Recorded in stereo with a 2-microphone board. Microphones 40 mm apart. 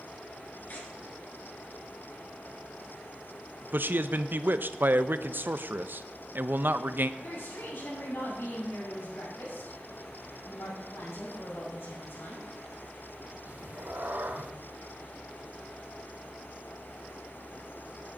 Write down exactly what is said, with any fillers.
But she has been bewitched by a wicked sorceress, and will not regain... Very strange, Henry not being here at his breakfast. Remarked Planto for a well-content time.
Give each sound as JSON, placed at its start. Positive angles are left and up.
{"t": 0.7, "sound": "tearing paper", "side_deg": 45, "distance_m": 2.5}
{"t": 3.7, "sound": "a man speaking", "side_deg": -55, "distance_m": 0.5}
{"t": 7.2, "sound": "a woman speaking", "side_deg": 85, "distance_m": 5.0}
{"t": 13.4, "sound": "a cat meowing", "side_deg": -55, "distance_m": 1.1}